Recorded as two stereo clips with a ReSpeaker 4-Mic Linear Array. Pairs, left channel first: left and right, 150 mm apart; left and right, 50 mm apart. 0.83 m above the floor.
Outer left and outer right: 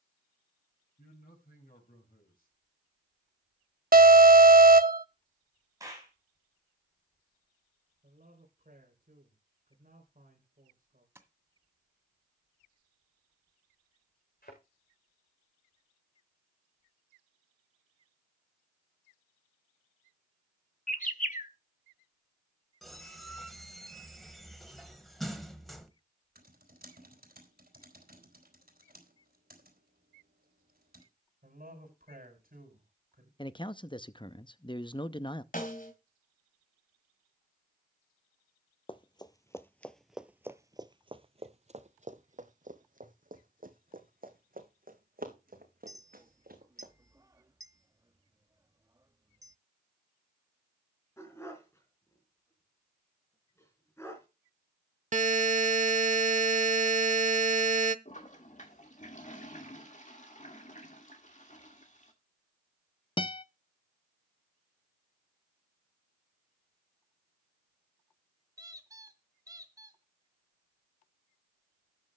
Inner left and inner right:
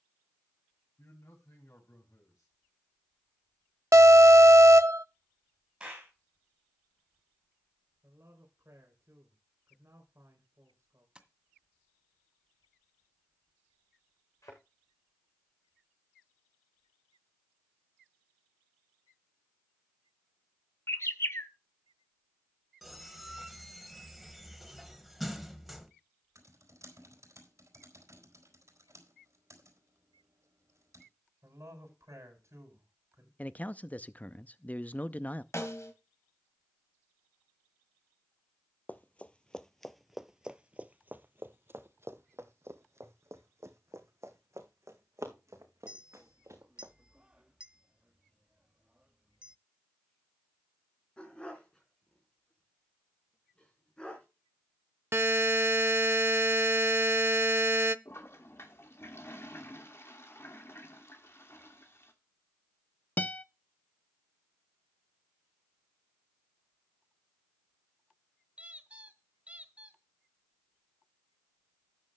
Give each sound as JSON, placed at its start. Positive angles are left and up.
{"t": 1.0, "sound": "a man speaking", "side_deg": 75, "distance_m": 5.0}
{"t": 3.9, "sound": "an alarm", "side_deg": -70, "distance_m": 0.8}
{"t": 5.8, "sound": "a clap", "side_deg": -20, "distance_m": 5.0}
{"t": 8.0, "sound": "a man speaking", "side_deg": -60, "distance_m": 4.0}
{"t": 11.2, "sound": "tapping", "side_deg": -15, "distance_m": 1.8}
{"t": 14.4, "sound": "a thud", "side_deg": 75, "distance_m": 7.5}
{"t": 20.9, "sound": "a bird", "side_deg": 60, "distance_m": 1.5}
{"t": 22.8, "sound": "a squeak", "side_deg": 0, "distance_m": 1.5}
{"t": 26.4, "sound": "typing on a keyboard", "side_deg": -80, "distance_m": 4.0}
{"t": 31.4, "sound": "a man speaking", "side_deg": -70, "distance_m": 6.5}
{"t": 33.4, "sound": "a man speaking", "side_deg": 30, "distance_m": 0.6}
{"t": 35.5, "sound": "a snare drum", "side_deg": 65, "distance_m": 2.5}
{"t": 38.9, "sound": "running footsteps", "side_deg": 35, "distance_m": 1.1}
{"t": 45.9, "sound": "a clink", "side_deg": -20, "distance_m": 0.6}
{"t": 51.2, "sound": "a dog barking", "side_deg": 15, "distance_m": 5.0}
{"t": 55.1, "sound": "a buzzer", "side_deg": -55, "distance_m": 0.7}
{"t": 58.0, "sound": "a toilet flushing", "side_deg": 55, "distance_m": 2.5}
{"t": 63.2, "sound": "a guitar", "side_deg": 35, "distance_m": 0.5}
{"t": 68.6, "sound": "a squeak", "side_deg": -20, "distance_m": 2.0}